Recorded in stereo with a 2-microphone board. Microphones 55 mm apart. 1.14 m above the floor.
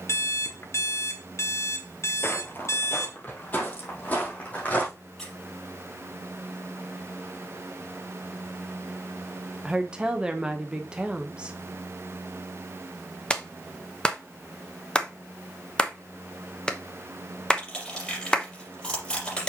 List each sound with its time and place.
0.1 s an alarm clock: 60° left (ahead or behind), 1.0 m
2.2 s footsteps: 40° left (ahead or behind), 1.6 m; by 4.9 s 25° left (ahead or behind), 4 m
5.2 s a squeak: 10° left (ahead or behind), 4.5 m
9.7 s a woman speaking: 15° right (ahead or behind), 0.9 m
13.3 s a clap: 15° left (ahead or behind), 1.0 m
17.6 s crushing: 20° left (ahead or behind), 4.5 m